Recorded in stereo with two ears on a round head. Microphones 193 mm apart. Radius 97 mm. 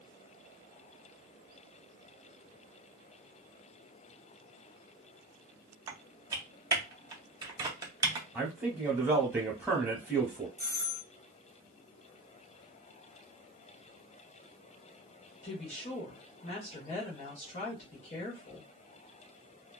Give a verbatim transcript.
I'm thinking of developing a permanent field form. To be sure, Master Meadow Mouse tried to be careful.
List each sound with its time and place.
5.9 s typing on a keyboard: 15° right (ahead or behind), 0.7 m
8.3 s a man speaking: 10° right (ahead or behind), 0.8 m
10.6 s a doorbell: 15° right (ahead or behind), 1.0 m
15.4 s a woman speaking: 30° left (ahead or behind), 1.0 m